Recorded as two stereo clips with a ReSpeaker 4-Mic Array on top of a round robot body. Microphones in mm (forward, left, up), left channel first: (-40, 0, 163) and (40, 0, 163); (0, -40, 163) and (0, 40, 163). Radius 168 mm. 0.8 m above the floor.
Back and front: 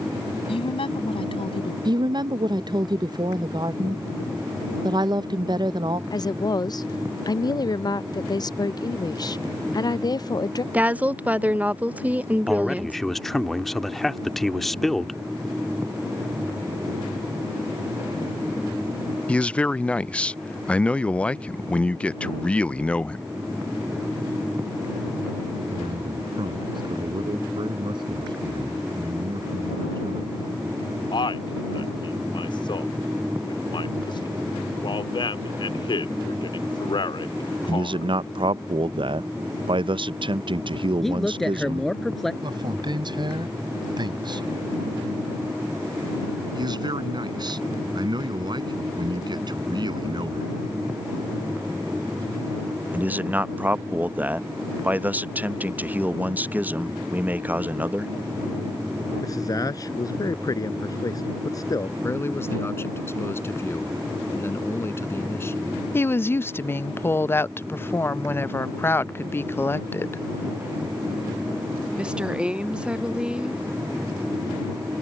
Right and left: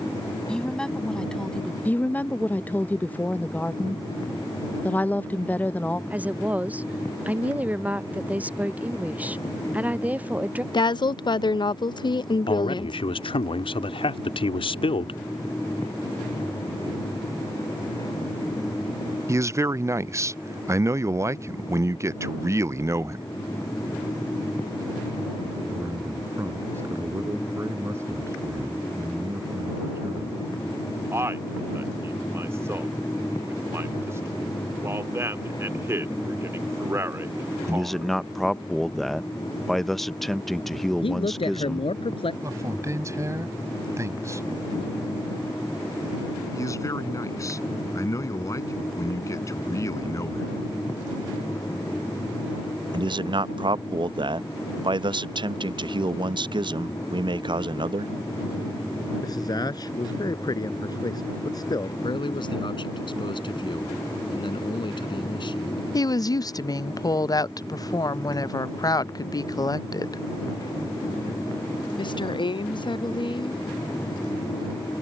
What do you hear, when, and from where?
0.5 s a woman speaking: 170° right
1.9 s a woman speaking: 20° right
6.1 s a woman speaking: 160° left
10.7 s a woman speaking: 70° right
12.5 s a man speaking: 95° right
19.3 s a man speaking: 110° left
25.7 s a man speaking: 30° left
31.1 s a man speaking: 150° left
37.7 s a man speaking: 5° right
41.0 s a man speaking: 95° right
42.4 s a man speaking: 35° left
46.5 s a man speaking: 35° right
52.9 s a man speaking: 70° left
59.2 s a man speaking: 135° right
62.0 s a man speaking: 120° right
65.9 s a woman speaking: 120° right
72.0 s a woman speaking: 80° right